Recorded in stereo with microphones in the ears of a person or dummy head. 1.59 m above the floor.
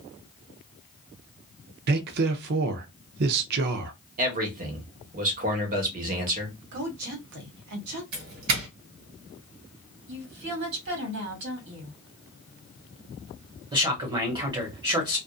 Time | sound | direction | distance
1.9 | a man speaking | 55° right (ahead or behind) | 0.5 m
4.2 | a man speaking | 45° right (ahead or behind) | 1.1 m
6.7 | a woman speaking | 60° right (ahead or behind) | 1.1 m
8.1 | a doorbell | 75° right (ahead or behind) | 1.5 m
10.1 | a woman speaking | 65° right (ahead or behind) | 1.6 m
13.7 | a man speaking | 20° right (ahead or behind) | 1.3 m